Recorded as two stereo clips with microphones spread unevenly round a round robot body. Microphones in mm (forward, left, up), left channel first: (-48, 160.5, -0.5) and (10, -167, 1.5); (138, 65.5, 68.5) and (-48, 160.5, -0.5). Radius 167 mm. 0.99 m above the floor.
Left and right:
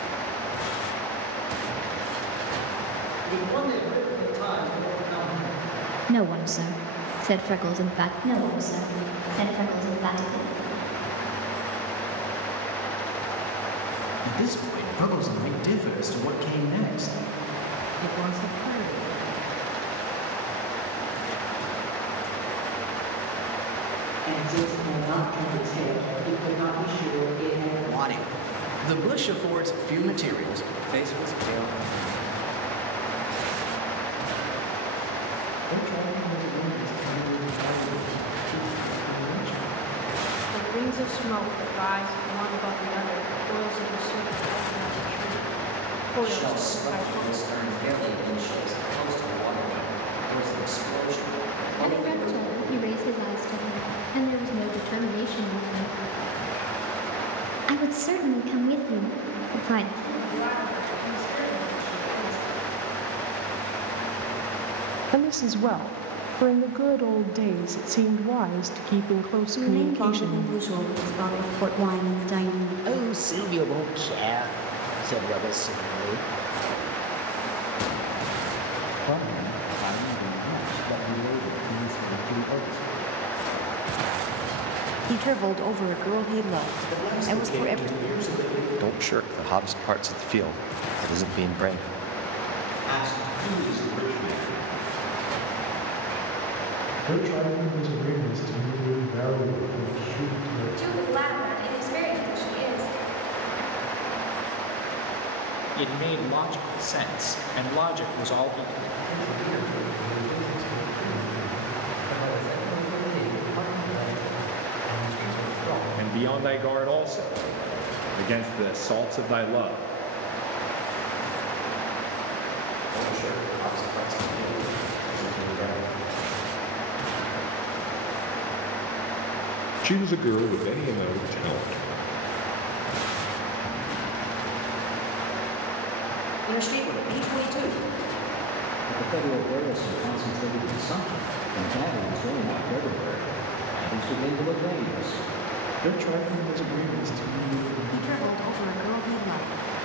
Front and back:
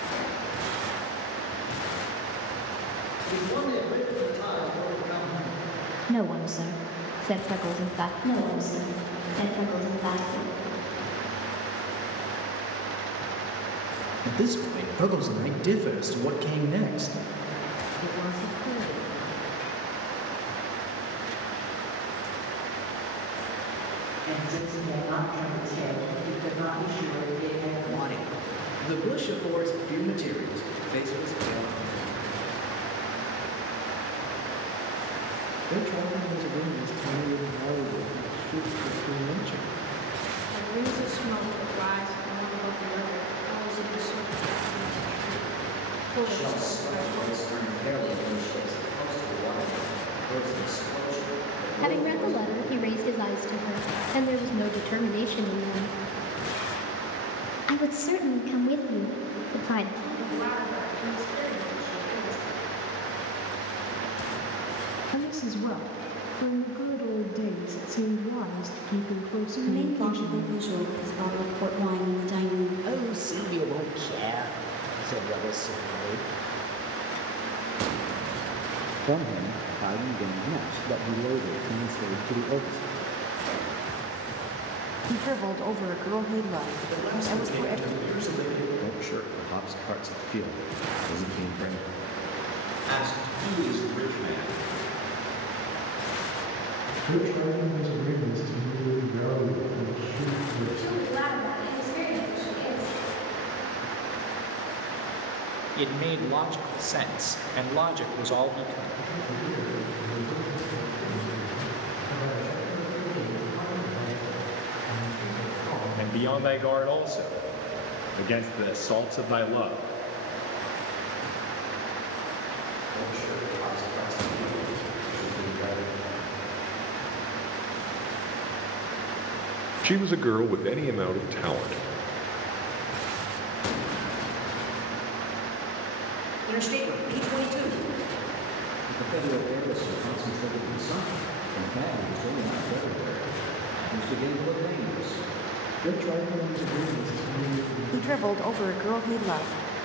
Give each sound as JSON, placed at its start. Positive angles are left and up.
{"t": 3.3, "sound": "a man speaking", "azimuth_deg": -30, "distance_m": 3.5}
{"t": 6.1, "sound": "a woman speaking", "azimuth_deg": -135, "distance_m": 0.9}
{"t": 8.2, "sound": "a woman speaking", "azimuth_deg": -45, "distance_m": 2.5}
{"t": 14.2, "sound": "a man speaking", "azimuth_deg": 135, "distance_m": 1.6}
{"t": 18.0, "sound": "a woman speaking", "azimuth_deg": -55, "distance_m": 1.2}
{"t": 24.3, "sound": "a woman speaking", "azimuth_deg": -155, "distance_m": 3.0}
{"t": 27.9, "sound": "a man speaking", "azimuth_deg": -95, "distance_m": 1.2}
{"t": 30.8, "sound": "a man speaking", "azimuth_deg": -40, "distance_m": 1.2}
{"t": 35.7, "sound": "a man speaking", "azimuth_deg": 125, "distance_m": 1.5}
{"t": 40.5, "sound": "a woman speaking", "azimuth_deg": -175, "distance_m": 1.7}
{"t": 46.2, "sound": "a man speaking", "azimuth_deg": -75, "distance_m": 3.0}
{"t": 51.8, "sound": "a woman speaking", "azimuth_deg": 35, "distance_m": 1.0}
{"t": 57.7, "sound": "a woman speaking", "azimuth_deg": -30, "distance_m": 1.2}
{"t": 60.0, "sound": "a woman speaking", "azimuth_deg": 165, "distance_m": 4.0}
{"t": 65.1, "sound": "a woman speaking", "azimuth_deg": -75, "distance_m": 0.5}
{"t": 69.6, "sound": "a woman speaking", "azimuth_deg": -165, "distance_m": 1.4}
{"t": 72.8, "sound": "a man speaking", "azimuth_deg": -155, "distance_m": 0.8}
{"t": 79.1, "sound": "a man speaking", "azimuth_deg": 115, "distance_m": 0.8}
{"t": 85.1, "sound": "a woman speaking", "azimuth_deg": -150, "distance_m": 0.8}
{"t": 86.9, "sound": "a man speaking", "azimuth_deg": 165, "distance_m": 2.5}
{"t": 88.8, "sound": "a man speaking", "azimuth_deg": -90, "distance_m": 0.7}
{"t": 92.9, "sound": "a man speaking", "azimuth_deg": 140, "distance_m": 4.5}
{"t": 97.1, "sound": "a man speaking", "azimuth_deg": -170, "distance_m": 5.5}
{"t": 100.8, "sound": "a woman speaking", "azimuth_deg": -80, "distance_m": 3.5}
{"t": 105.8, "sound": "a man speaking", "azimuth_deg": 150, "distance_m": 1.1}
{"t": 109.0, "sound": "a man speaking", "azimuth_deg": -75, "distance_m": 4.0}
{"t": 116.0, "sound": "a man speaking", "azimuth_deg": -25, "distance_m": 0.7}
{"t": 122.9, "sound": "a man speaking", "azimuth_deg": -160, "distance_m": 5.0}
{"t": 129.8, "sound": "a man speaking", "azimuth_deg": 135, "distance_m": 0.8}
{"t": 136.5, "sound": "a man speaking", "azimuth_deg": 175, "distance_m": 2.5}
{"t": 138.9, "sound": "a man speaking", "azimuth_deg": 180, "distance_m": 1.5}
{"t": 145.8, "sound": "a man speaking", "azimuth_deg": -125, "distance_m": 2.0}
{"t": 147.9, "sound": "a woman speaking", "azimuth_deg": 65, "distance_m": 1.2}